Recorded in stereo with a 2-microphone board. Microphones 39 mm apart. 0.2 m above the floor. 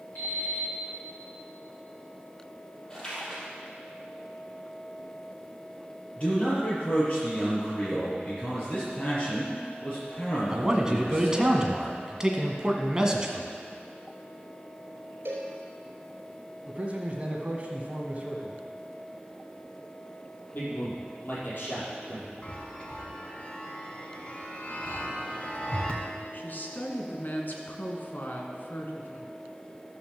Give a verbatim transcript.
Do not reproach the young Creole, because this passion was paramount. I wanted you to go to town tomorrow and take an important message from me. The prisoners then approached and formed a circle. Big boom, might get shot. She studied the man's profile furtively.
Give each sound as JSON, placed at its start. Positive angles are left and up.
{"t": 0.1, "sound": "an alarm clock", "side_deg": 45, "distance_m": 4.0}
{"t": 2.9, "sound": "a splash", "side_deg": 20, "distance_m": 4.0}
{"t": 6.2, "sound": "a man speaking", "side_deg": 35, "distance_m": 5.5}
{"t": 10.5, "sound": "a man speaking", "side_deg": -15, "distance_m": 1.5}
{"t": 15.2, "sound": "a cowbell", "side_deg": -65, "distance_m": 3.0}
{"t": 16.7, "sound": "a man speaking", "side_deg": -35, "distance_m": 2.0}
{"t": 20.5, "sound": "a man speaking", "side_deg": 55, "distance_m": 5.0}
{"t": 22.4, "sound": "a chime", "side_deg": 30, "distance_m": 2.0}
{"t": 26.3, "sound": "a woman speaking", "side_deg": 55, "distance_m": 1.9}